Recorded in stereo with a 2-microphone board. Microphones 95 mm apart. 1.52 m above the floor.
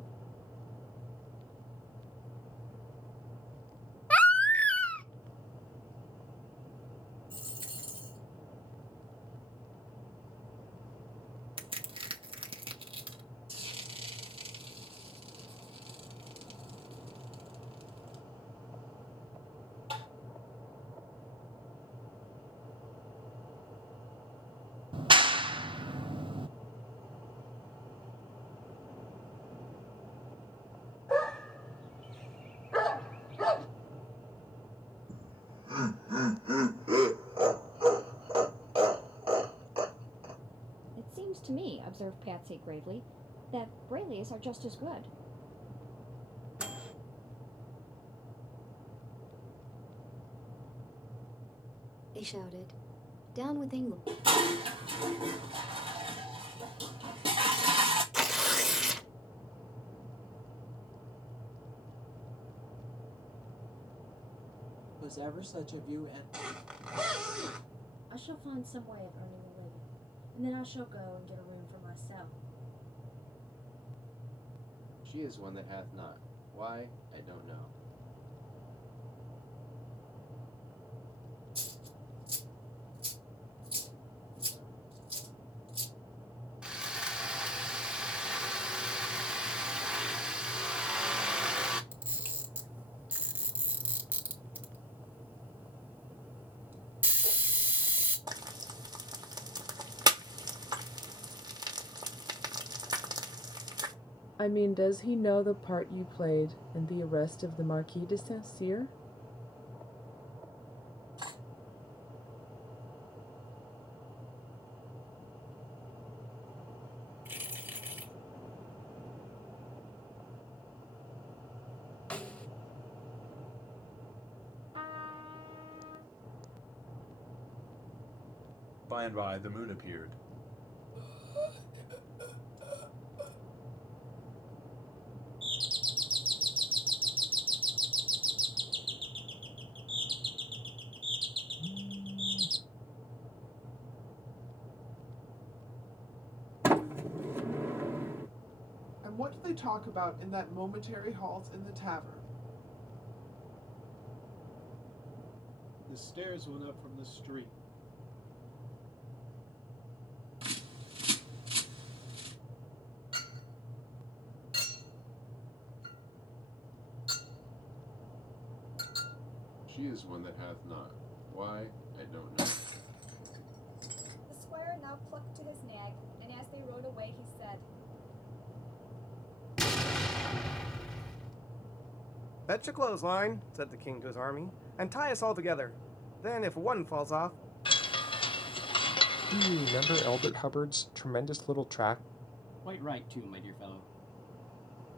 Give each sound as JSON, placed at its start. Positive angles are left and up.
{"t": 4.1, "sound": "a baby crying", "side_deg": 15, "distance_m": 0.6}
{"t": 7.3, "sound": "a dropped coin", "side_deg": -70, "distance_m": 3.5}
{"t": 11.6, "sound": "a crack", "side_deg": -70, "distance_m": 1.1}
{"t": 13.5, "sound": "frying", "side_deg": -80, "distance_m": 1.3}
{"t": 19.9, "sound": "tapping", "side_deg": -85, "distance_m": 5.0}
{"t": 24.9, "sound": "a clap", "side_deg": -65, "distance_m": 0.6}
{"t": 31.1, "sound": "a dog barking", "side_deg": 5, "distance_m": 1.4}
{"t": 35.1, "sound": "laughter", "side_deg": -90, "distance_m": 5.0}
{"t": 41.0, "sound": "a woman speaking", "side_deg": -80, "distance_m": 0.6}
{"t": 46.6, "sound": "a microwave", "side_deg": -10, "distance_m": 1.3}
{"t": 52.1, "sound": "a woman speaking", "side_deg": 0, "distance_m": 1.0}
{"t": 54.1, "sound": "dishes clattering", "side_deg": -70, "distance_m": 1.5}
{"t": 58.1, "sound": "tearing paper", "side_deg": -5, "distance_m": 1.4}
{"t": 65.0, "sound": "a woman speaking", "side_deg": -70, "distance_m": 3.0}
{"t": 66.3, "sound": "a zipper", "side_deg": -10, "distance_m": 1.8}
{"t": 68.1, "sound": "a woman speaking", "side_deg": -80, "distance_m": 4.0}
{"t": 75.0, "sound": "a man speaking", "side_deg": -65, "distance_m": 3.0}
{"t": 81.5, "sound": "a dropped coin", "side_deg": -80, "distance_m": 5.0}
{"t": 86.6, "sound": "sawing", "side_deg": -10, "distance_m": 1.2}
{"t": 91.9, "sound": "a camera shutter", "side_deg": -20, "distance_m": 1.5}
{"t": 98.3, "sound": "frying", "side_deg": -45, "distance_m": 1.2}
{"t": 104.4, "sound": "a woman speaking", "side_deg": 50, "distance_m": 0.5}
{"t": 111.2, "sound": "cutlery clinking", "side_deg": -55, "distance_m": 4.0}
{"t": 117.2, "sound": "keys jangling", "side_deg": -25, "distance_m": 2.5}
{"t": 122.1, "sound": "a snare drum", "side_deg": 15, "distance_m": 0.9}
{"t": 124.7, "sound": "a trumpet", "side_deg": -85, "distance_m": 3.5}
{"t": 128.9, "sound": "a man speaking", "side_deg": -35, "distance_m": 1.2}
{"t": 130.9, "sound": "breathing", "side_deg": -70, "distance_m": 5.5}
{"t": 135.4, "sound": "a doorbell", "side_deg": -65, "distance_m": 0.9}
{"t": 141.6, "sound": "a phone buzzing", "side_deg": 30, "distance_m": 0.5}
{"t": 146.6, "sound": "a sliding door", "side_deg": -25, "distance_m": 0.9}
{"t": 149.0, "sound": "a woman speaking", "side_deg": -80, "distance_m": 3.0}
{"t": 155.9, "sound": "a man speaking", "side_deg": -70, "distance_m": 2.5}
{"t": 160.4, "sound": "a bird", "side_deg": -75, "distance_m": 1.7}
{"t": 163.1, "sound": "a clink", "side_deg": -70, "distance_m": 4.0}
{"t": 169.7, "sound": "a man speaking", "side_deg": -80, "distance_m": 3.0}
{"t": 172.4, "sound": "breaking glass", "side_deg": -60, "distance_m": 3.0}
{"t": 174.3, "sound": "a woman speaking", "side_deg": -55, "distance_m": 3.5}
{"t": 179.6, "sound": "an explosion", "side_deg": 5, "distance_m": 1.9}
{"t": 182.5, "sound": "a man speaking", "side_deg": 25, "distance_m": 0.5}
{"t": 187.7, "sound": "a chime", "side_deg": 65, "distance_m": 0.5}
{"t": 189.3, "sound": "a man speaking", "side_deg": 50, "distance_m": 0.5}
{"t": 192.7, "sound": "a man speaking", "side_deg": 40, "distance_m": 0.8}